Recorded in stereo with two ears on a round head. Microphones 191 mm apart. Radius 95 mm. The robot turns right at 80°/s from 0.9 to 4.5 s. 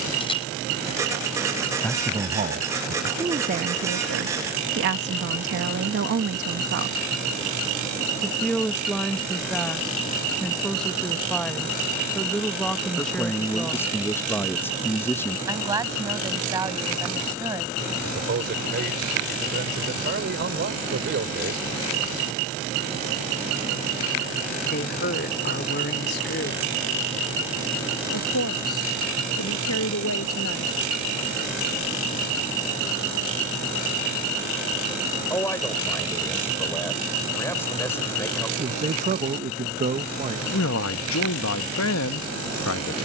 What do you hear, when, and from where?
0.2 s a camera shutter: 25° left (ahead or behind)
1.8 s a man speaking: 170° left; by 3.1 s 90° right
3.2 s a woman speaking: 165° right; by 7.0 s 60° right
8.2 s a woman speaking: 5° left (ahead or behind)
13.0 s a man speaking: 10° left (ahead or behind)
15.5 s a woman speaking: 15° right (ahead or behind)
18.0 s a man speaking: 50° right (ahead or behind)
24.6 s a woman speaking: 50° left (ahead or behind)
28.1 s a woman speaking: 75° left (ahead or behind)
35.3 s a man speaking: 10° left (ahead or behind)
38.6 s a man speaking: 35° right (ahead or behind)
40.5 s a man speaking: 70° left (ahead or behind)